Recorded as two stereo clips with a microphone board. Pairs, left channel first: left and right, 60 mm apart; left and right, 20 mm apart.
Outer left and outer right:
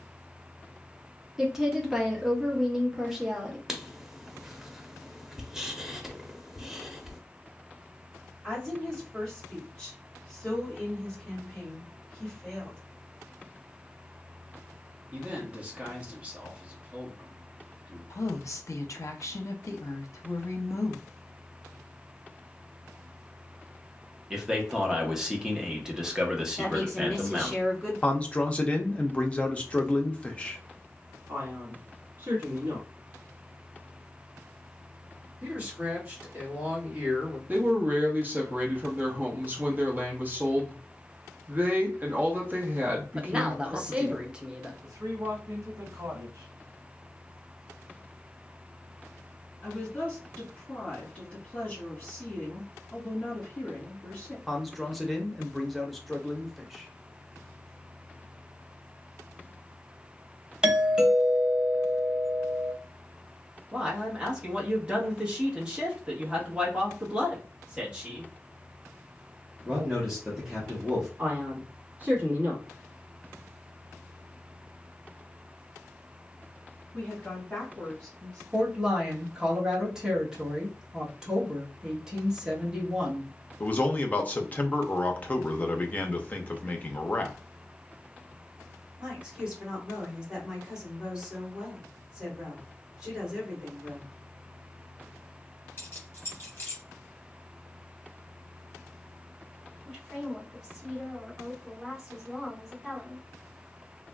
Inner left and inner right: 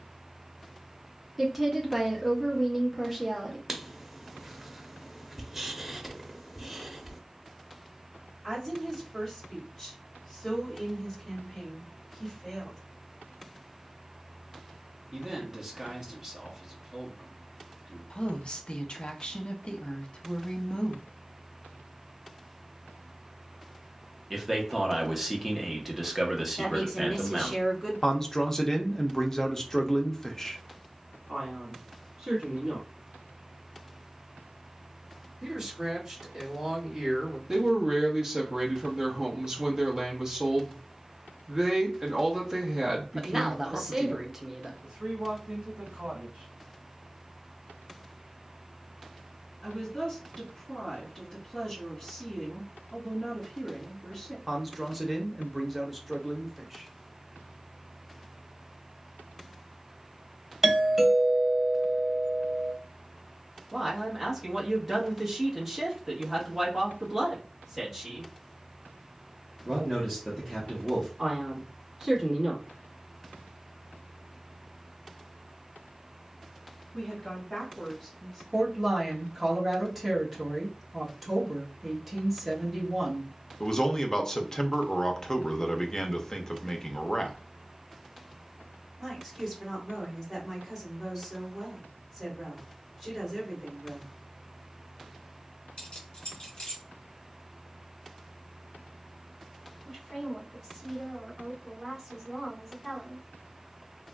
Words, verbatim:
dictated by an overweening partiality. As in his first speech, so in his campaign, he failed. He then disguised himself as a pilgrim. To oppose the attraction of the earth were removed. If they thought I was seeking aid to discover the secret of Phantom Mountain. Hans draws it in and brings out a struggling fish. Ion, certainly not. Peter scratched a long ear. They were rarely separated from their homes when their land was sold. They and all that they had became But now that was savory to me. That the three walked into the cottage. I was thus deprived of the pleasure of seeing, although not of hearing, your sin. Hans draws it in and brings out a struggling fish. Why, I'm asking what you've done with the sheet and shift that you had to wipe off the blood, said she. Rod noticed that the captive wolf... I am certainly not. We had gone backwards. Fort Lyon, Colorado Territory, October eighteen seventy-one. It was only about September or October that I began to think of making a rap. My excuse for not rowing is that my cousin rows so well, said Rod. She does everything well. What framework of cedar or oak will last as long as a fellow?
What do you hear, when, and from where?
1.4 s a woman speaking: 5° right (ahead or behind), 0.7 m
3.7 s writing: 5° right (ahead or behind), 0.5 m
8.4 s a woman speaking: 10° left (ahead or behind), 2 m
15.1 s a man speaking: 20° right (ahead or behind), 1.1 m
18.1 s a woman speaking: 60° left (ahead or behind), 0.6 m
24.3 s a man speaking: 10° right (ahead or behind), 0.8 m
26.6 s a woman speaking: 15° left (ahead or behind), 1.8 m
28.0 s a man speaking: 20° left (ahead or behind), 0.5 m
31.3 s a man speaking: 35° right (ahead or behind), 1.7 m
35.4 s a man speaking: 20° right (ahead or behind), 1.7 m
37.5 s a man speaking: 30° right (ahead or behind), 1.0 m
43.1 s a man speaking: 15° right (ahead or behind), 0.6 m
44.8 s a man speaking: 55° right (ahead or behind), 1.4 m
49.6 s a woman speaking: 25° left (ahead or behind), 1.9 m
54.5 s a man speaking: centre (ahead or behind), 0.7 m
60.6 s a doorbell: 15° right (ahead or behind), 1.0 m
63.7 s a man speaking: 15° right (ahead or behind), 1.1 m
69.7 s a man speaking: 10° right (ahead or behind), 1.0 m
71.2 s a man speaking: 30° right (ahead or behind), 1.9 m
76.9 s a woman speaking: 20° left (ahead or behind), 1.9 m
78.5 s a woman speaking: 10° right (ahead or behind), 1.1 m
83.6 s a man speaking: 25° left (ahead or behind), 0.6 m
89.0 s a woman speaking: 10° right (ahead or behind), 2 m
95.8 s keys jangling: 40° left (ahead or behind), 1.2 m
99.8 s a woman speaking: 5° right (ahead or behind), 2 m